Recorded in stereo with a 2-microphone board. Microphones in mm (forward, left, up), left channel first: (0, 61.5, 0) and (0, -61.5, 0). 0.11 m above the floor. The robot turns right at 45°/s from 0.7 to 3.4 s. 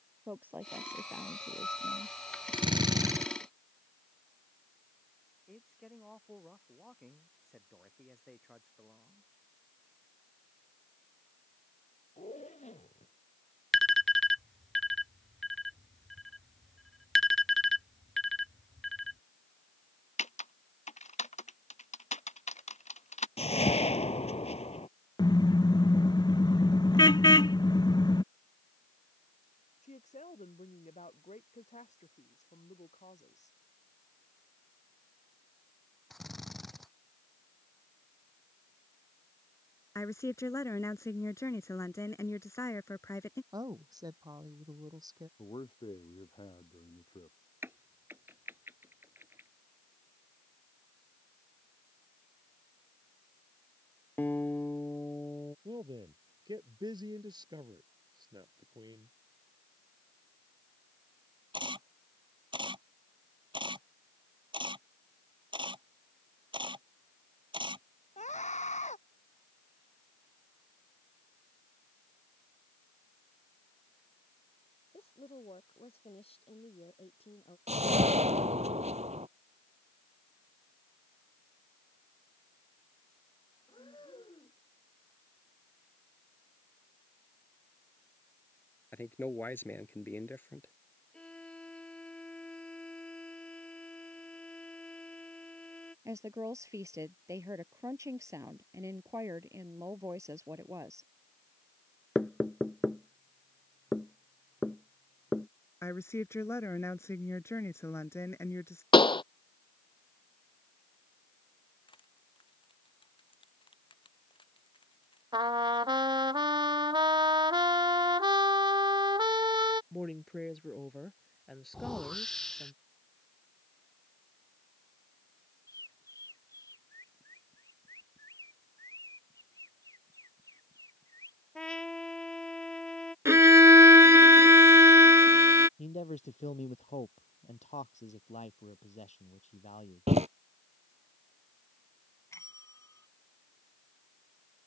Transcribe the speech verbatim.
folks like us are found to as well. It's getting awful rough walking, said Dorothy as they trudged along. She excelled in bringing about great catastrophes from little causes. I received your letter announcing your journey to London and your desire for private... Oh, said Polly with a little skip. The worst day we have had during the trip. Well then, get busy and discover it, snapped the Queen. This little work was finished in the year eighteen oh. I think no wise man can be indifferent. As the girls feasted, they heard a crunching sound and inquired in low voices what it was. I received your letter announcing your journey to London and your dis- Morning prayers were over, and the scholars... Some He endeavors to fill me with hope, and talks as if life were a possession which he valued.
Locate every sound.
0.3 s a woman speaking: 20° right; by 2.2 s 50° left
2.5 s a drill: 70° right; by 3.3 s 35° right
5.5 s a man speaking: centre (ahead or behind)
12.2 s a zipper: 70° left (ahead or behind)
13.7 s an alarm: centre (ahead or behind)
20.2 s typing on a keyboard: 70° left (ahead or behind)
23.4 s a whoosh: 60° left (ahead or behind)
25.2 s a car horn: 35° left (ahead or behind)
29.8 s a woman speaking: 75° left (ahead or behind)
36.1 s a drill: centre (ahead or behind)
40.0 s a woman speaking: 25° left (ahead or behind)
43.5 s a woman speaking: 30° right (ahead or behind)
45.4 s a man speaking: 40° left (ahead or behind)
47.6 s a crack: 20° right (ahead or behind)
54.2 s a guitar: 15° left (ahead or behind)
55.6 s a man speaking: 35° right (ahead or behind)
61.5 s a camera shutter: 40° right (ahead or behind)
68.2 s a scream: 70° left (ahead or behind)
74.9 s a woman speaking: 50° left (ahead or behind)
77.7 s a whoosh: 65° right (ahead or behind)
83.7 s breathing: 45° left (ahead or behind)
88.9 s a man speaking: 15° left (ahead or behind)
91.1 s a violin: 10° left (ahead or behind)
96.0 s a woman speaking: 25° right (ahead or behind)
102.2 s knocking: 5° left (ahead or behind)
105.8 s a woman speaking: 20° left (ahead or behind)
108.9 s a pop: 45° left (ahead or behind)
111.9 s crushing: 45° left (ahead or behind)
115.3 s a trumpet: 35° right (ahead or behind)
119.9 s a woman speaking: centre (ahead or behind)
121.7 s a whoosh: 5° left (ahead or behind)
125.7 s a bird: 25° left (ahead or behind)
131.6 s a trumpet: 5° left (ahead or behind)
133.2 s a violin: 25° right (ahead or behind)
135.8 s a man speaking: 70° left (ahead or behind)
140.1 s a door slam: 60° right (ahead or behind)
142.3 s a bell: 25° left (ahead or behind)